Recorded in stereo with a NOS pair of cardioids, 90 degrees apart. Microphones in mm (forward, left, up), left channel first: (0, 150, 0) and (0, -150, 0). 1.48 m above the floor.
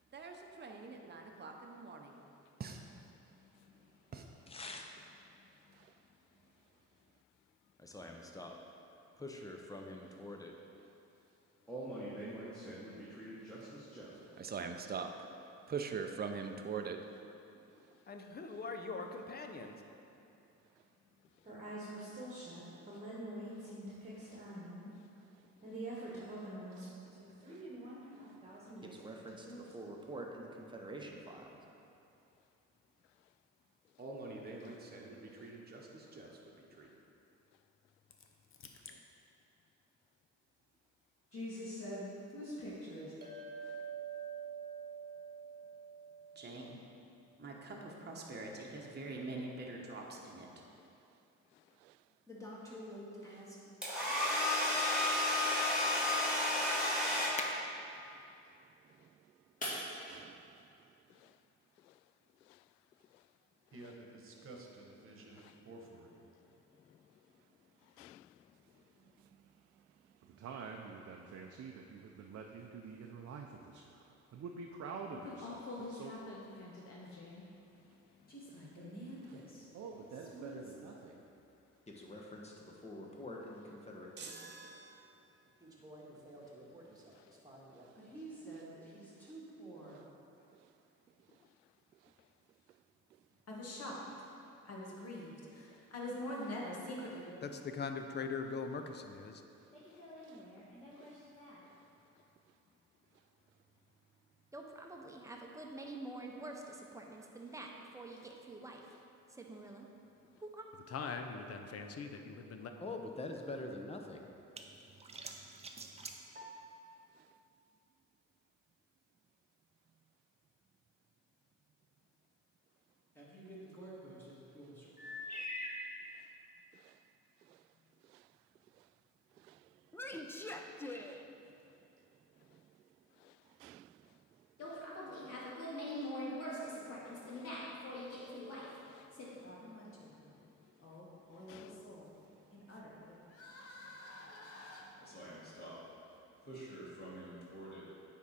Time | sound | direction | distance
0.1 | a woman speaking | 35° right | 0.8 m
2.6 | a pop | 30° right | 0.6 m
4.5 | tearing paper | 20° left | 0.5 m
7.8 | a man speaking | 10° left | 0.6 m
11.7 | a man speaking | 5° left | 1.3 m
14.4 | a man speaking | 30° right | 0.5 m
18.1 | a man speaking | 30° left | 0.6 m
21.4 | a woman speaking | 25° right | 1.3 m
27.1 | a woman speaking | 20° right | 1.5 m
28.8 | a man speaking | 15° right | 0.9 m
34.0 | a man speaking | 35° right | 1.1 m
38.1 | a crack | 45° left | 0.6 m
41.3 | a woman speaking | 50° left | 2 m
43.2 | a clink | 35° right | 1.2 m
46.4 | a woman speaking | 35° right | 1.0 m
52.3 | a woman speaking | 10° left | 1.9 m
53.8 | a hair dryer | 5° right | 2 m
57.4 | a finger snap | 25° left | 0.6 m
59.6 | breaking glass | 25° left | 1.9 m
63.7 | a man speaking | 45° right | 1.2 m
70.2 | a man speaking | 55° right | 0.6 m
75.1 | a woman speaking | 50° left | 0.8 m
78.3 | a woman speaking | 30° left | 2 m
79.7 | a man speaking | 65° right | 0.6 m
81.9 | a man speaking | 20° left | 1.1 m
84.2 | a chime | 35° right | 0.8 m
85.6 | a man speaking | 10° right | 1.5 m
88.0 | a woman speaking | 5° left | 2 m
93.5 | a woman speaking | 55° left | 1.6 m
97.4 | a man speaking | 35° left | 0.5 m
99.7 | a woman speaking | 25° left | 1.4 m
104.5 | a woman speaking | 10° right | 0.8 m
110.7 | a man speaking | 50° left | 0.6 m
112.8 | a man speaking | 20° left | 0.7 m
114.6 | a splash | 20° right | 0.6 m
116.3 | a piano | 30° right | 0.8 m
123.2 | a man speaking | 5° left | 1.9 m
125.0 | a bird | 25° left | 1.5 m
129.9 | a woman speaking | 10° left | 0.6 m
134.6 | a woman speaking | 55° left | 2.5 m
139.4 | a woman speaking | 45° left | 1.9 m
143.3 | crying | 50° left | 1.0 m
145.0 | a man speaking | 35° left | 2 m